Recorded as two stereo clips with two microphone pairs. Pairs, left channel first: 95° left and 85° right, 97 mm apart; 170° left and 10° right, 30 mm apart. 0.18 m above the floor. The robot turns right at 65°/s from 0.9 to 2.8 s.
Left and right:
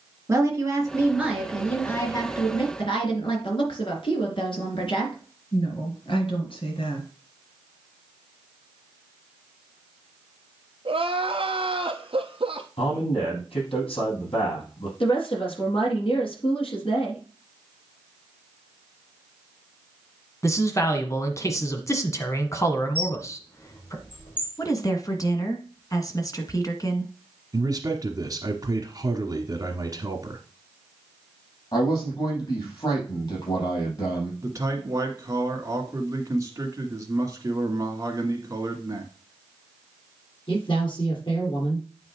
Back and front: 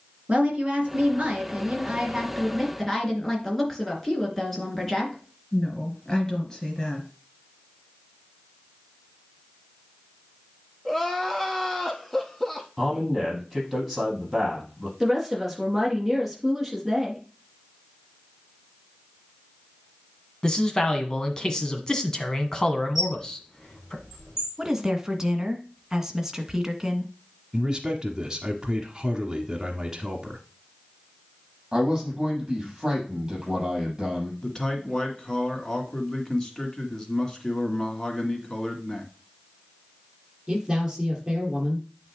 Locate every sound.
0.3 s a woman speaking: 35° right, 3 m; by 5.2 s 90° left, 3 m
5.5 s a woman speaking: 100° left, 3.5 m
10.8 s crying: 105° right, 1.2 m
12.8 s a man speaking: 80° left, 5.5 m
15.0 s a woman speaking: 80° left, 4 m
20.4 s a man speaking: 120° left, 1.6 m
22.9 s a squeak: 65° left, 5.5 m
24.6 s a woman speaking: 55° left, 1.4 m
27.5 s a man speaking: 70° right, 1.2 m
31.7 s a man speaking: 55° left, 6 m
34.4 s a man speaking: 130° right, 2 m
40.5 s a man speaking: 60° left, 3.5 m